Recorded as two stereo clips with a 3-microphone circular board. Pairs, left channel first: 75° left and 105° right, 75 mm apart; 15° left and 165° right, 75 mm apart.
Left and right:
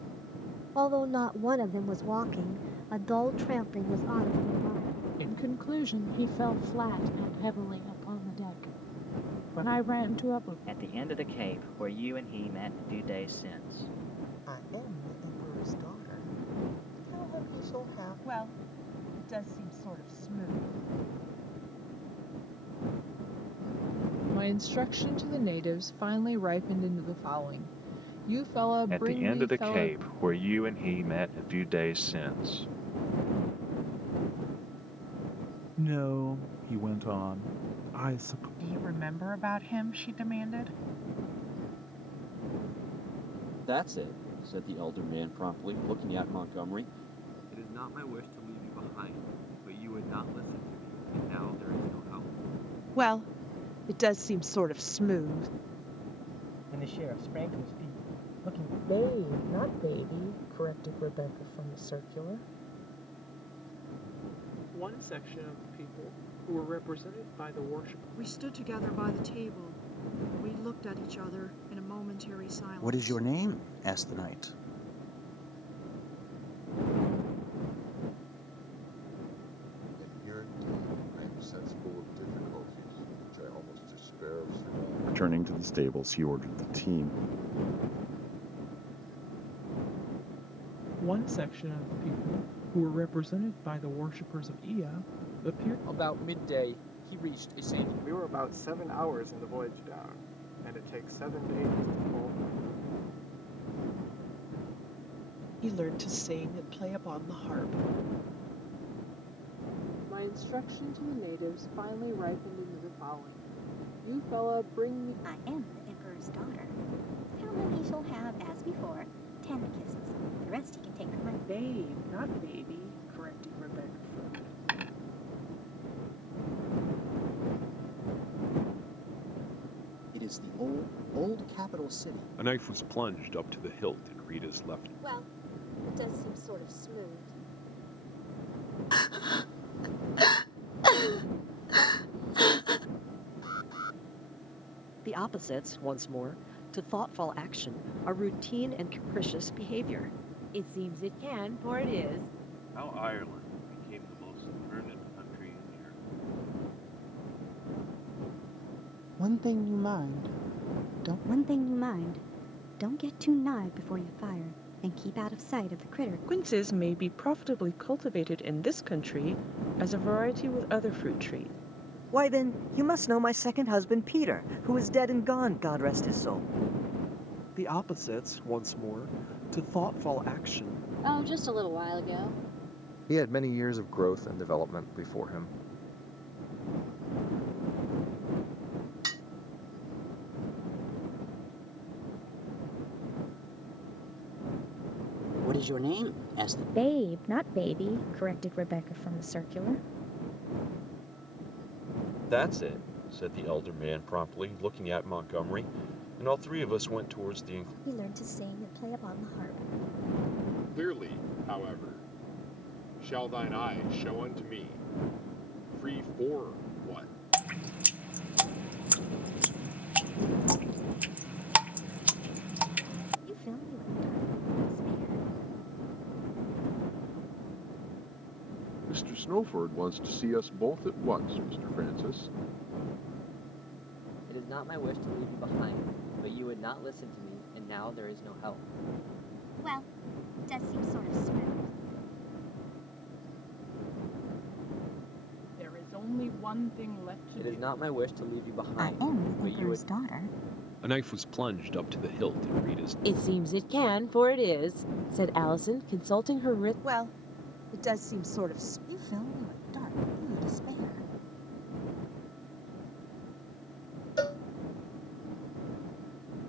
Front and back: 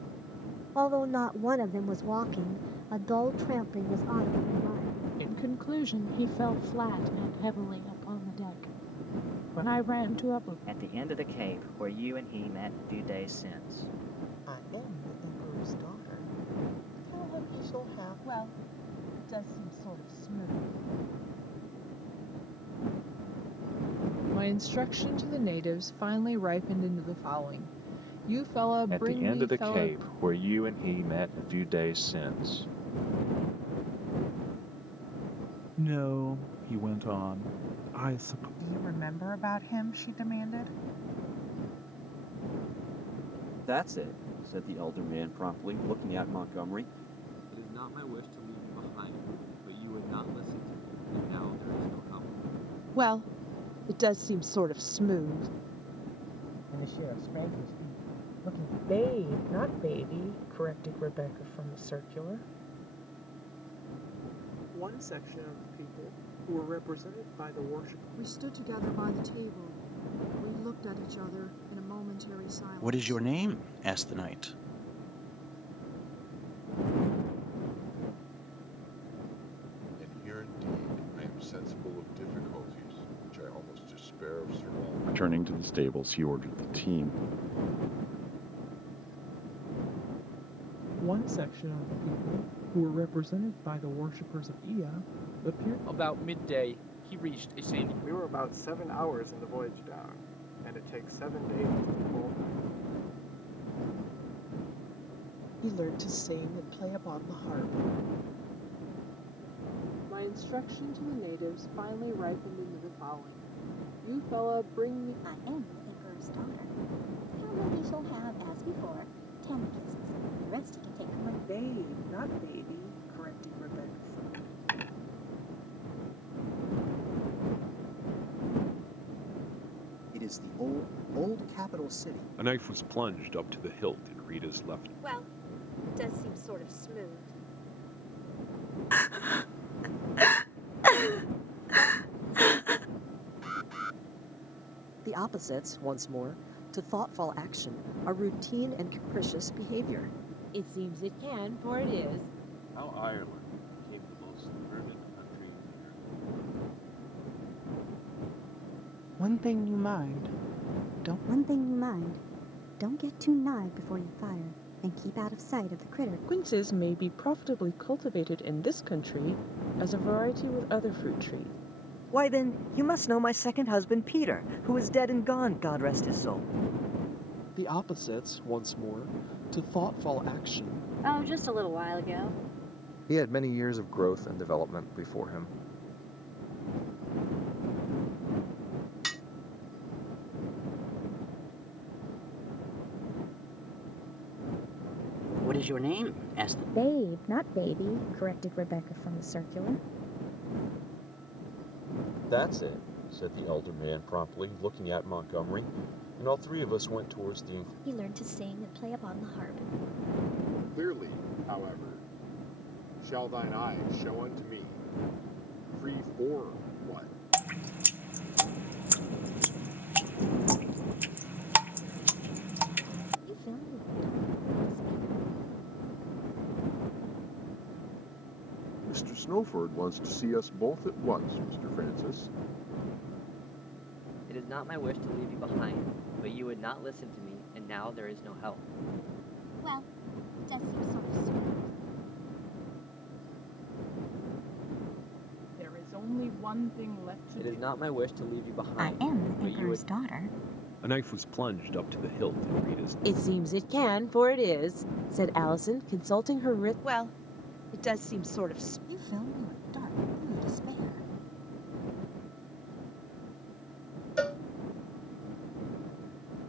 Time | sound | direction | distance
0.8 | a woman speaking | 100° right | ?
5.2 | a woman speaking | 45° left | ?
10.7 | a man speaking | 140° left | ?
14.5 | a woman speaking | 40° left | ?
18.2 | a woman speaking | 5° right | ?
24.3 | a woman speaking | 130° right | ?
28.9 | a man speaking | straight behind | ?
35.8 | a man speaking | 135° right | ?
38.6 | a woman speaking | 30° right | ?
43.7 | a man speaking | 115° right | ?
47.5 | a man speaking | 170° right | ?
53.0 | a woman speaking | 170° left | ?
56.7 | a man speaking | 20° right | ?
58.9 | a woman speaking | 90° left | ?
64.7 | a woman speaking | 145° left | ?
68.2 | a woman speaking | 160° left | ?
72.8 | a man speaking | 110° left | ?
80.0 | a man speaking | 75° right | ?
85.1 | a man speaking | 115° right | ?
91.0 | a woman speaking | 160° left | ?
95.9 | a man speaking | 85° left | ?
98.0 | a man speaking | 45° right | ?
105.6 | a woman speaking | 15° right | ?
110.1 | a woman speaking | 135° right | ?
115.2 | a woman speaking | 175° left | ?
121.5 | a woman speaking | 35° right | ?
124.3 | a dropped coin | 40° right | ?
130.1 | a man speaking | 120° right | ?
132.4 | a man speaking | 135° left | ?
135.0 | a woman speaking | 90° right | ?
138.9 | crying | 80° left | ?
143.4 | an alarm | 100° left | ?
145.1 | a man speaking | 150° left | ?
150.5 | a woman speaking | 175° right | ?
152.8 | a man speaking | 5° left | ?
159.2 | a woman speaking | 90° right | ?
161.3 | a woman speaking | straight behind | ?
166.3 | a woman speaking | 10° right | ?
172.1 | a man speaking | 45° right | ?
177.6 | a man speaking | 15° left | ?
181.0 | a woman speaking | 100° right | ?
183.1 | a man speaking | 45° left | ?
189.0 | dishes clattering | 80° right | ?
195.4 | a man speaking | 95° right | ?
196.8 | a woman speaking | 10° right | ?
202.3 | a man speaking | 10° right | ?
207.8 | a woman speaking | 120° left | ?
210.8 | a man speaking | 155° left | ?
217.3 | dripping | 145° right | ?
223.2 | a woman speaking | straight ahead | ?
228.9 | a man speaking | 35° right | ?
234.3 | a man speaking | 90° left | ?
239.6 | a woman speaking | 175° left | ?
245.6 | a woman speaking | 140° left | ?
247.4 | a man speaking | 45° left | ?
248.8 | a woman speaking | 115° left | ?
250.8 | a man speaking | 25° right | ?
253.1 | a woman speaking | 55° left | ?
256.8 | a woman speaking | 65° right | ?
258.9 | a woman speaking | 135° right | ?
264.2 | a cowbell | 95° left | ?